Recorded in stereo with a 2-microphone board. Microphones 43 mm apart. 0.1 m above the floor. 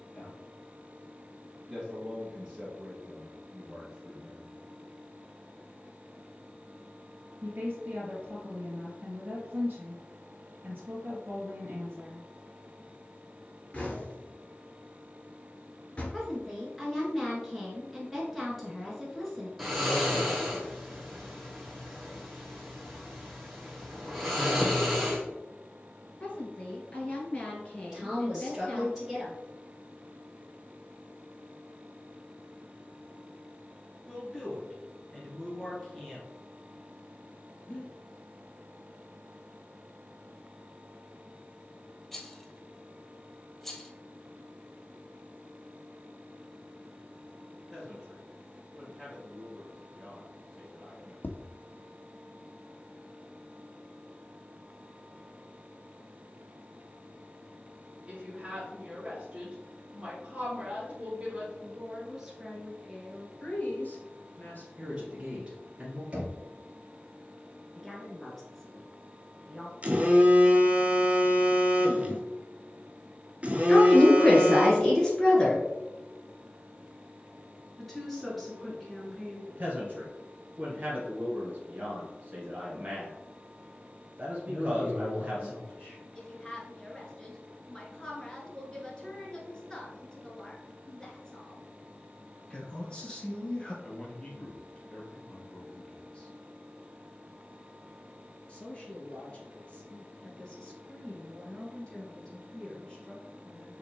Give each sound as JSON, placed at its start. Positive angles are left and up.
{"t": 0.1, "sound": "a man speaking", "side_deg": 35, "distance_m": 1.7}
{"t": 1.7, "sound": "a man speaking", "side_deg": -20, "distance_m": 1.9}
{"t": 7.4, "sound": "a woman speaking", "side_deg": -50, "distance_m": 2.0}
{"t": 13.7, "sound": "knocking", "side_deg": 30, "distance_m": 1.5}
{"t": 16.1, "sound": "a woman speaking", "side_deg": 0, "distance_m": 1.1}
{"t": 19.6, "sound": "snoring", "side_deg": 0, "distance_m": 1.7}
{"t": 26.2, "sound": "a woman speaking", "side_deg": 30, "distance_m": 1.4}
{"t": 27.9, "sound": "a woman speaking", "side_deg": -15, "distance_m": 2.0}
{"t": 34.1, "sound": "a man speaking", "side_deg": 15, "distance_m": 1.5}
{"t": 37.7, "sound": "breathing", "side_deg": 35, "distance_m": 1.8}
{"t": 42.1, "sound": "a rattle", "side_deg": 10, "distance_m": 0.7}
{"t": 47.6, "sound": "a man speaking", "side_deg": 5, "distance_m": 1.3}
{"t": 51.2, "sound": "tapping", "side_deg": 45, "distance_m": 0.6}
{"t": 58.1, "sound": "a woman speaking", "side_deg": -20, "distance_m": 1.6}
{"t": 61.6, "sound": "a woman speaking", "side_deg": -10, "distance_m": 1.4}
{"t": 63.4, "sound": "a woman speaking", "side_deg": 45, "distance_m": 1.7}
{"t": 64.8, "sound": "a man speaking", "side_deg": -20, "distance_m": 1.6}
{"t": 66.1, "sound": "knocking", "side_deg": -30, "distance_m": 1.7}
{"t": 67.8, "sound": "a woman speaking", "side_deg": 5, "distance_m": 1.2}
{"t": 69.8, "sound": "a phone buzzing", "side_deg": -35, "distance_m": 0.7}
{"t": 73.7, "sound": "a woman speaking", "side_deg": 20, "distance_m": 1.9}
{"t": 77.8, "sound": "a woman speaking", "side_deg": 5, "distance_m": 1.7}
{"t": 79.5, "sound": "a man speaking", "side_deg": -40, "distance_m": 1.8}
{"t": 84.5, "sound": "a man speaking", "side_deg": 40, "distance_m": 2.0}
{"t": 86.2, "sound": "a woman speaking", "side_deg": 20, "distance_m": 1.2}
{"t": 92.5, "sound": "a man speaking", "side_deg": 20, "distance_m": 1.2}
{"t": 93.8, "sound": "a man speaking", "side_deg": 25, "distance_m": 1.7}
{"t": 98.5, "sound": "a man speaking", "side_deg": 25, "distance_m": 1.5}
{"t": 100.2, "sound": "a woman speaking", "side_deg": 20, "distance_m": 1.7}